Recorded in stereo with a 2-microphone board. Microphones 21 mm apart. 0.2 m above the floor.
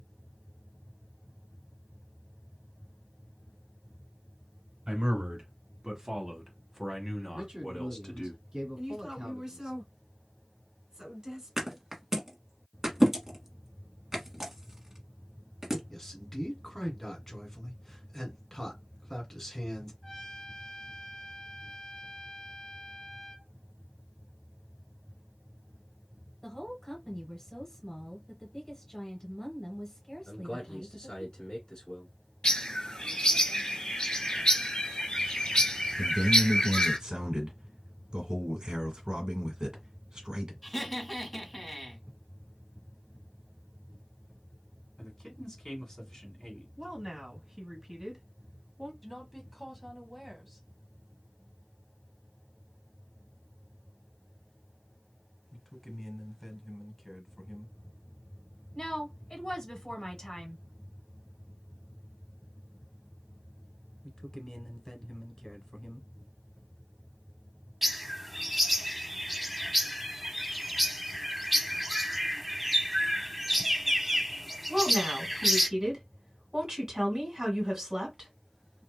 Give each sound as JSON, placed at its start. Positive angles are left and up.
{"t": 4.9, "sound": "a man speaking", "side_deg": -45, "distance_m": 1.4}
{"t": 7.3, "sound": "a man speaking", "side_deg": -45, "distance_m": 1.7}
{"t": 8.8, "sound": "a woman speaking", "side_deg": -30, "distance_m": 1.7}
{"t": 11.6, "sound": "a thud", "side_deg": -20, "distance_m": 1.1}
{"t": 15.9, "sound": "a man speaking", "side_deg": 15, "distance_m": 1.5}
{"t": 20.0, "sound": "a trumpet", "side_deg": 30, "distance_m": 1.9}
{"t": 26.4, "sound": "a woman speaking", "side_deg": 25, "distance_m": 1.2}
{"t": 30.3, "sound": "a man speaking", "side_deg": 45, "distance_m": 1.8}
{"t": 32.4, "sound": "a bird", "side_deg": 45, "distance_m": 0.8}
{"t": 36.0, "sound": "a man speaking", "side_deg": -45, "distance_m": 1.6}
{"t": 40.6, "sound": "laughter", "side_deg": 10, "distance_m": 1.1}
{"t": 45.0, "sound": "a man speaking", "side_deg": 30, "distance_m": 2.5}
{"t": 46.8, "sound": "a woman speaking", "side_deg": -25, "distance_m": 1.1}
{"t": 49.0, "sound": "a woman speaking", "side_deg": -10, "distance_m": 1.1}
{"t": 55.5, "sound": "a man speaking", "side_deg": 10, "distance_m": 1.3}
{"t": 58.8, "sound": "a woman speaking", "side_deg": 30, "distance_m": 1.3}
{"t": 64.0, "sound": "a man speaking", "side_deg": 30, "distance_m": 1.1}
{"t": 67.8, "sound": "a bird", "side_deg": -10, "distance_m": 0.6}
{"t": 74.7, "sound": "a woman speaking", "side_deg": -30, "distance_m": 2.0}